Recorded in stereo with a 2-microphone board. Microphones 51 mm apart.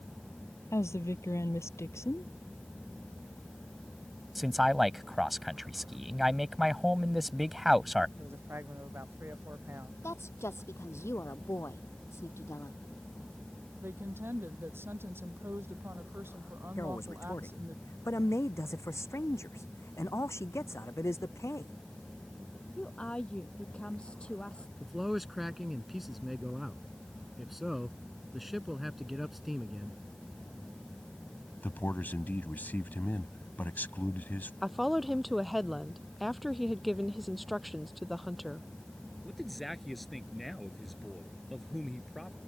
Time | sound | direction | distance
0.7 | a woman speaking | 75° left (ahead or behind) | ?
4.3 | a man speaking | 5° right (ahead or behind) | ?
8.2 | a man speaking | 55° right (ahead or behind) | ?
10.0 | a woman speaking | 65° left (ahead or behind) | ?
13.8 | a woman speaking | 50° right (ahead or behind) | ?
16.8 | a man speaking | 70° left (ahead or behind) | ?
22.8 | a woman speaking | 20° left (ahead or behind) | ?
24.8 | a man speaking | 5° right (ahead or behind) | ?
31.6 | a man speaking | 40° left (ahead or behind) | ?
34.6 | a woman speaking | centre (ahead or behind) | ?
39.2 | a man speaking | centre (ahead or behind) | ?